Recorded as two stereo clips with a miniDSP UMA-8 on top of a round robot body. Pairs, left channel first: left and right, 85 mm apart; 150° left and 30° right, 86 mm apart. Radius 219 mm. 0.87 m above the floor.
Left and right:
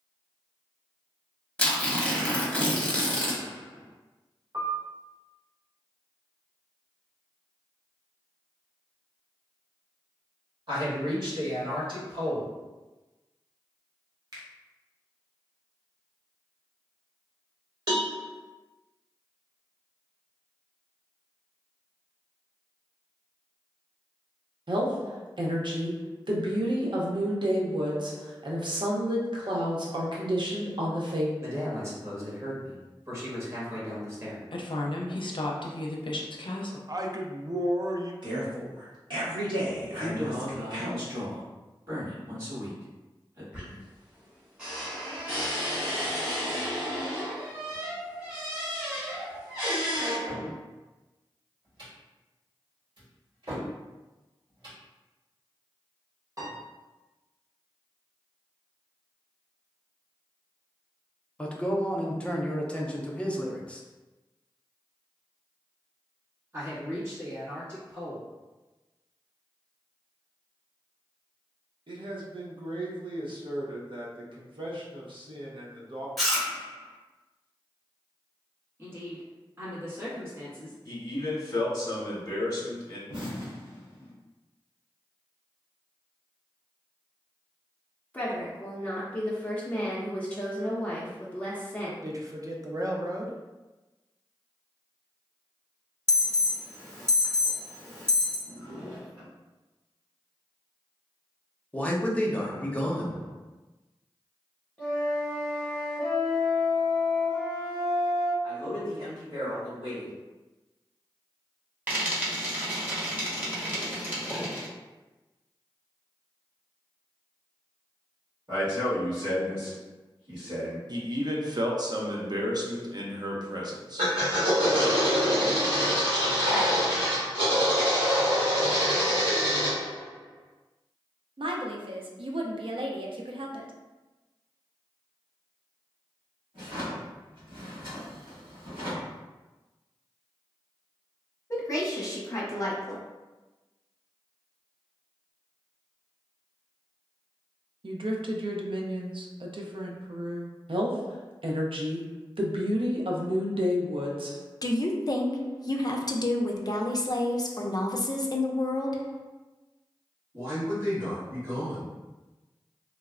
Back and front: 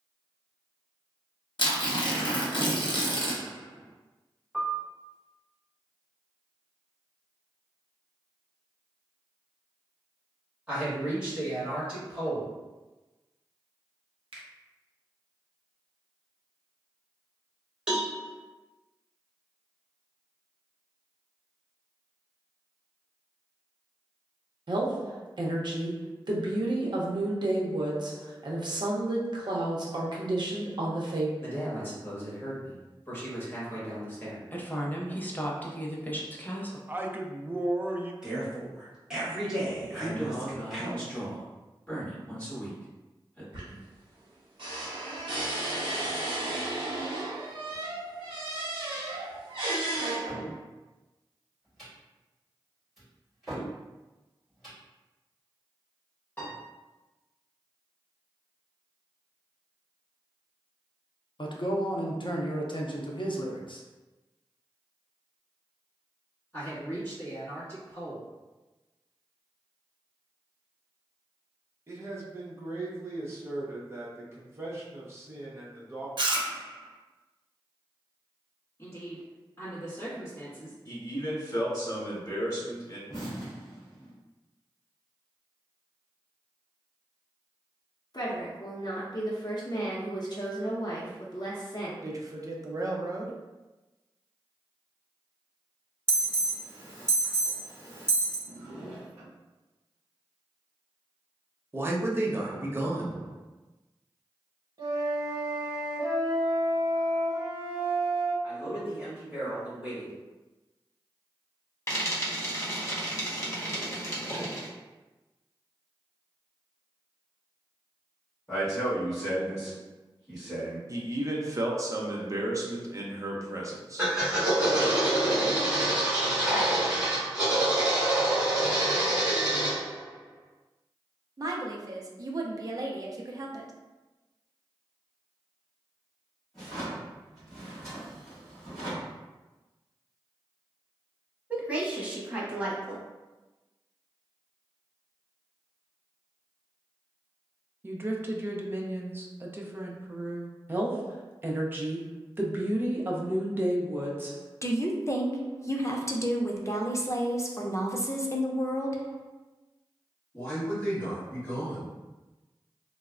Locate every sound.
1.6 s tearing paper: 165° left, 0.9 m
4.5 s a piano: 120° right, 0.7 m
10.7 s a man speaking: 105° right, 1.8 m
14.3 s a finger snap: 45° right, 0.6 m
17.9 s a cowbell: 110° right, 1.7 m
24.7 s a woman speaking: 60° right, 0.7 m
31.4 s a man speaking: 145° right, 1.3 m
34.5 s a woman speaking: 80° left, 0.6 m
36.9 s a man speaking: 85° right, 0.6 m
38.2 s a woman speaking: 110° right, 1.5 m
39.9 s a man speaking: 135° right, 1.9 m
43.5 s a squeak: 10° right, 0.5 m
50.3 s a cupboard door: 120° right, 1.9 m
56.4 s a piano: 140° right, 1.1 m
61.4 s a man speaking: 165° left, 0.6 m
66.5 s a man speaking: 145° right, 1.9 m
71.9 s a man speaking: 90° right, 1.0 m
76.2 s chewing: straight ahead, 0.7 m
78.8 s a woman speaking: 150° right, 1.6 m
80.8 s a man speaking: 130° left, 1.2 m
83.1 s an explosion: 125° right, 1.0 m
88.1 s a woman speaking: 160° left, 0.8 m
92.0 s a man speaking: 60° right, 0.7 m
96.1 s an alarm: 15° left, 1.3 m
98.5 s a drawer: 75° right, 0.9 m
101.7 s a man speaking: 20° left, 0.8 m
104.8 s a flute: 10° left, 0.8 m
108.4 s a man speaking: 100° right, 1.8 m
111.9 s frying: 160° right, 1.1 m
118.5 s a man speaking: 125° right, 1.7 m
120.9 s a man speaking: 70° right, 0.8 m
124.0 s a drill: 110° right, 1.8 m
131.4 s a woman speaking: 75° right, 0.5 m
136.5 s a drawer: 120° right, 1.9 m
141.5 s a woman speaking: 45° left, 0.7 m
147.8 s a woman speaking: 95° right, 0.5 m
150.7 s a woman speaking: 95° right, 0.6 m
154.6 s a woman speaking: 105° left, 0.6 m
160.3 s a man speaking: 140° right, 1.8 m